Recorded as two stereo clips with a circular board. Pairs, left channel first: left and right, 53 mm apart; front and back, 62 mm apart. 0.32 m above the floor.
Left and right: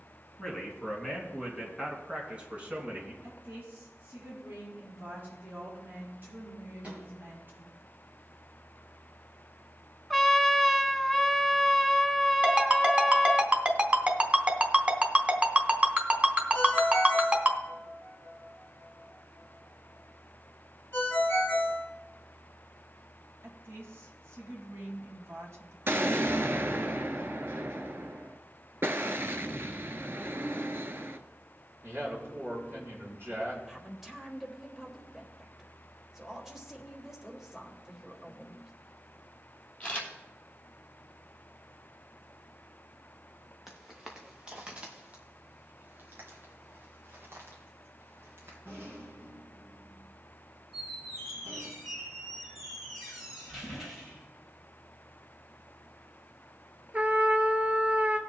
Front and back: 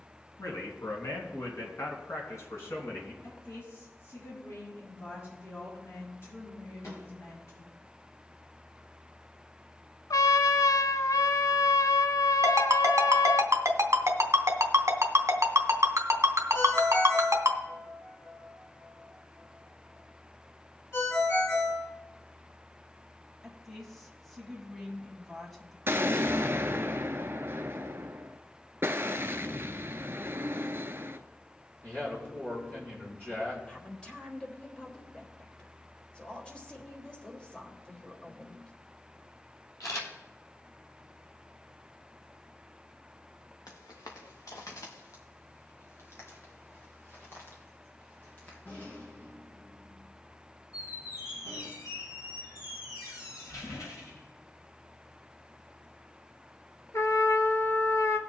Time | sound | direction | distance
0.4 | a man speaking | straight ahead | 3 m
3.2 | a woman speaking | 40° right | 6.5 m
6.8 | a microwave | 30° right | 5 m
10.1 | a trumpet | 5° left | 0.6 m
12.4 | a ringtone | 150° right | 1.3 m
16.5 | a ringtone | 45° left | 4 m
23.4 | a woman speaking | 90° right | 2.5 m
25.9 | an explosion | 130° right | 0.9 m
31.8 | a man speaking | 55° right | 5.5 m
33.7 | a woman speaking | 25° right | 1.4 m
39.8 | a camera shutter | 20° left | 3 m
43.7 | footsteps | straight ahead | 2 m
48.6 | a rattle | 60° right | 3 m
50.7 | a squeak | 5° right | 6.5 m
56.9 | a trumpet | 35° right | 0.8 m